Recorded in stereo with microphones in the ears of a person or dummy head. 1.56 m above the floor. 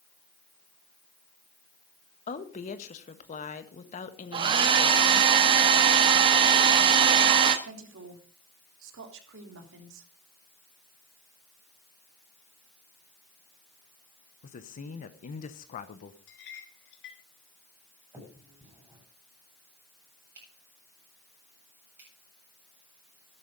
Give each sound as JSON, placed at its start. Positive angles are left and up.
{"t": 2.3, "sound": "a woman speaking", "side_deg": 40, "distance_m": 1.5}
{"t": 4.3, "sound": "a hair dryer", "side_deg": -30, "distance_m": 1.1}
{"t": 7.7, "sound": "a woman speaking", "side_deg": -75, "distance_m": 3.0}
{"t": 14.4, "sound": "a man speaking", "side_deg": 45, "distance_m": 1.1}
{"t": 16.3, "sound": "a clink", "side_deg": 75, "distance_m": 2.5}
{"t": 18.1, "sound": "a finger snap", "side_deg": -15, "distance_m": 9.5}